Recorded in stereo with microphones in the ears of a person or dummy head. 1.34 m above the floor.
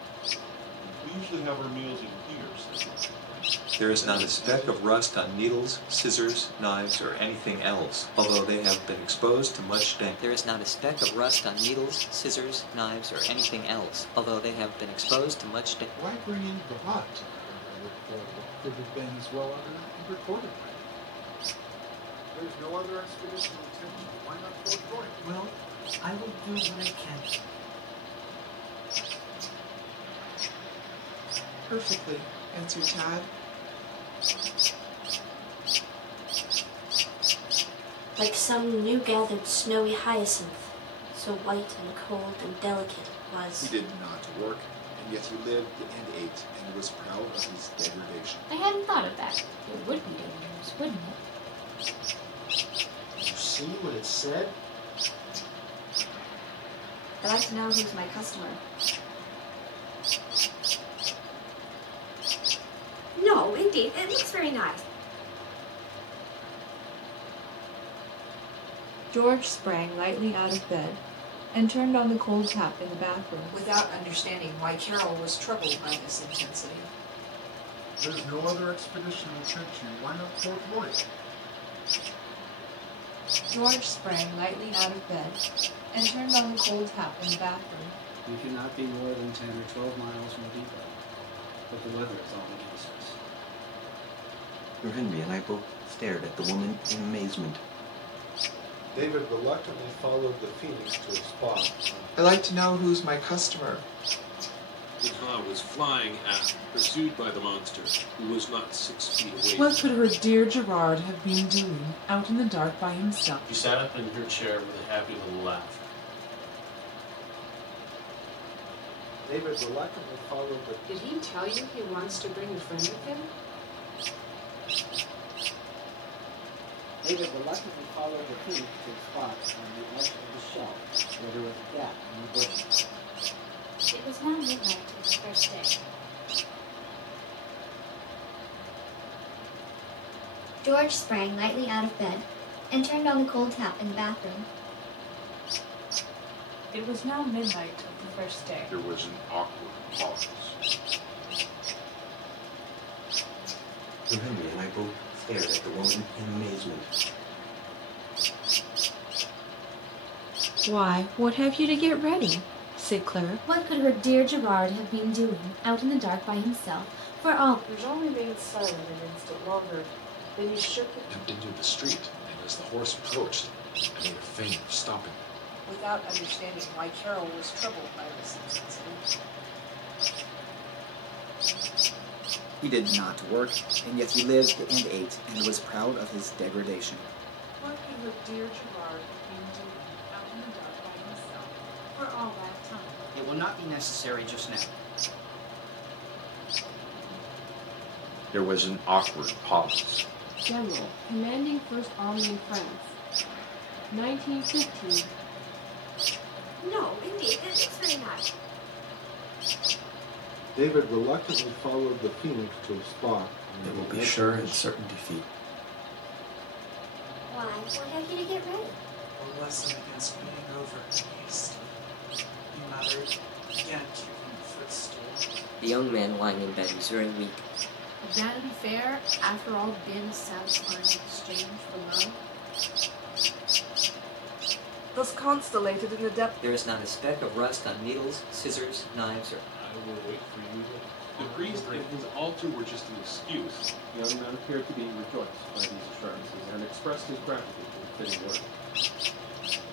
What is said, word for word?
We usually have our meals in here. There is not a speck of rust on needles, scissors, knives, or anything else, although they have been exposed to much damage. There is not a speck of rust on needles, scissors, knives, or anything else, although they have been exposed to much damage. Why bring in the hot? It could have been as well under recorded. There's no other expedition in town. Why not Fort Roy? Well, I will do what I can. Perfectly, answered Todd. Like some new-gathered snowy hyacinth, so white and cold and delicate it was. He did not work, and yet he lived and ate, and was proud of his degradation. I hadn't thought of that. It would be dangerous, wouldn't it? Did you see what it said? I'd like to know who's my customer. No, indeed. It looks very nice. George sprang lightly out of bed and turned on the cold tap in the bathroom. Without understanding why Carol was troubled by this intensity. There's no other expedition will tempt you. Why not Fort Roy? George sprang lightly out of bed and turned on the cold tap in the bathroom. We cannot be more than ten or twelve miles from the depot, but the weather is all against us. Sir Henry and I both stared at the woman in amazement. David reluctantly followed the Phoenix to a spot. I'd like to know who's my customer. Ita was flying aft, pursued by the monster, who was not six feet away. What could her dear Gerard have been doing out in the dark by himself? She sat up in her chair with a happy little laugh. David reluctantly followed the... Did he tell you he wants to bring a friend with him? David reluctantly followed the Phoenix to a spot on the edge of the shelf where there was a gap in the bush. It was now midnight of the first day. George sprang lightly out of bed and turned on the cold tap in the bathroom. It was now midnight of the first day. There was an awkward pause. Sir Henry and I both stared at the woman in amazement. Why, what have you to get ready? Said Clara. What could her dear Gerard have been doing out in the dark by himself for all... Jean remained silent an instant longer. Then he shook it... Jumped into the street, and as the horse approached, I made a feint of stopping. Without understanding why Carol was troubled by this intensity. He did not work, and yet he lived and ate, and was proud of his degradation. What could her dear Gerard have been doing out in the dark by himself for all that time? It will not be necessary just now. There was an awkward pause. General, commanding First Army in France, nineteen fifteen. No, indeed, it looks very nice. David reluctantly followed the Phoenix to a spot. It will be sure and certain defeat. Why, what have you to get ready? A lesson against being over haste. He muttered, again kicking the footstool. The young man lying in bed was very weak. Would that be fair, after all, been a satisfying exchange for love? Thus constellated in the depth. There is not a speck of rust on needles, scissors, knives, or... I will wait for you. The priest and his altar were just an excuse. The young man appeared to be rejoiced by these assurances and expressed his gratitude in fitting words.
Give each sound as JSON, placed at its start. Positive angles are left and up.
{"t": 1.0, "sound": "a man speaking", "side_deg": -30, "distance_m": 1.5}
{"t": 3.8, "sound": "a man speaking", "side_deg": -75, "distance_m": 1.0}
{"t": 10.2, "sound": "a man speaking", "side_deg": 75, "distance_m": 0.6}
{"t": 16.0, "sound": "a man speaking", "side_deg": -35, "distance_m": 1.3}
{"t": 22.2, "sound": "a man speaking", "side_deg": -5, "distance_m": 1.5}
{"t": 25.2, "sound": "a man speaking", "side_deg": -15, "distance_m": 1.7}
{"t": 31.7, "sound": "a woman speaking", "side_deg": -45, "distance_m": 0.8}
{"t": 38.2, "sound": "a woman speaking", "side_deg": -70, "distance_m": 2.0}
{"t": 43.6, "sound": "a man speaking", "side_deg": -55, "distance_m": 0.7}
{"t": 48.5, "sound": "a woman speaking", "side_deg": -30, "distance_m": 1.0}
{"t": 53.2, "sound": "a man speaking", "side_deg": 30, "distance_m": 3.0}
{"t": 57.2, "sound": "a woman speaking", "side_deg": 20, "distance_m": 1.8}
{"t": 63.1, "sound": "a woman speaking", "side_deg": 65, "distance_m": 2.0}
{"t": 69.1, "sound": "a woman speaking", "side_deg": -40, "distance_m": 0.8}
{"t": 73.5, "sound": "a woman speaking", "side_deg": -60, "distance_m": 2.5}
{"t": 77.9, "sound": "a man speaking", "side_deg": 60, "distance_m": 2.5}
{"t": 83.5, "sound": "a woman speaking", "side_deg": -70, "distance_m": 1.6}
{"t": 88.3, "sound": "a man speaking", "side_deg": -50, "distance_m": 1.0}
{"t": 94.8, "sound": "a man speaking", "side_deg": 0, "distance_m": 0.9}
{"t": 99.0, "sound": "a man speaking", "side_deg": -55, "distance_m": 1.4}
{"t": 102.2, "sound": "a woman speaking", "side_deg": 50, "distance_m": 1.4}
{"t": 105.0, "sound": "a man speaking", "side_deg": 30, "distance_m": 0.9}
{"t": 109.6, "sound": "a woman speaking", "side_deg": 20, "distance_m": 1.0}
{"t": 113.5, "sound": "a man speaking", "side_deg": 20, "distance_m": 3.0}
{"t": 119.3, "sound": "a man speaking", "side_deg": -70, "distance_m": 2.0}
{"t": 120.9, "sound": "a woman speaking", "side_deg": 0, "distance_m": 1.6}
{"t": 127.0, "sound": "a man speaking", "side_deg": -65, "distance_m": 1.9}
{"t": 133.9, "sound": "a woman speaking", "side_deg": -50, "distance_m": 2.5}
{"t": 140.6, "sound": "a woman speaking", "side_deg": 60, "distance_m": 3.0}
{"t": 146.7, "sound": "a woman speaking", "side_deg": -45, "distance_m": 2.5}
{"t": 148.7, "sound": "a man speaking", "side_deg": -15, "distance_m": 1.2}
{"t": 154.1, "sound": "a man speaking", "side_deg": -50, "distance_m": 1.8}
{"t": 160.7, "sound": "a woman speaking", "side_deg": -5, "distance_m": 0.6}
{"t": 163.5, "sound": "a woman speaking", "side_deg": -25, "distance_m": 1.0}
{"t": 167.7, "sound": "a woman speaking", "side_deg": -35, "distance_m": 1.6}
{"t": 171.1, "sound": "a man speaking", "side_deg": 35, "distance_m": 1.3}
{"t": 175.7, "sound": "a woman speaking", "side_deg": -10, "distance_m": 1.0}
{"t": 182.6, "sound": "a man speaking", "side_deg": -55, "distance_m": 0.6}
{"t": 187.6, "sound": "a woman speaking", "side_deg": 40, "distance_m": 2.5}
{"t": 193.2, "sound": "a man speaking", "side_deg": -75, "distance_m": 1.2}
{"t": 198.3, "sound": "a man speaking", "side_deg": -20, "distance_m": 0.7}
{"t": 200.5, "sound": "a woman speaking", "side_deg": 40, "distance_m": 0.6}
{"t": 206.6, "sound": "a woman speaking", "side_deg": 50, "distance_m": 2.5}
{"t": 210.6, "sound": "a man speaking", "side_deg": 45, "distance_m": 1.3}
{"t": 213.6, "sound": "a man speaking", "side_deg": -60, "distance_m": 1.4}
{"t": 217.3, "sound": "a woman speaking", "side_deg": 20, "distance_m": 3.0}
{"t": 219.2, "sound": "a woman speaking", "side_deg": 20, "distance_m": 2.5}
{"t": 225.6, "sound": "a man speaking", "side_deg": 55, "distance_m": 0.7}
{"t": 228.0, "sound": "a woman speaking", "side_deg": -55, "distance_m": 1.0}
{"t": 235.0, "sound": "a woman speaking", "side_deg": -5, "distance_m": 0.9}
{"t": 236.4, "sound": "a man speaking", "side_deg": -40, "distance_m": 1.3}
{"t": 239.5, "sound": "a man speaking", "side_deg": 30, "distance_m": 2.0}
{"t": 241.2, "sound": "a man speaking", "side_deg": 0, "distance_m": 1.4}
{"t": 243.9, "sound": "a man speaking", "side_deg": -50, "distance_m": 0.8}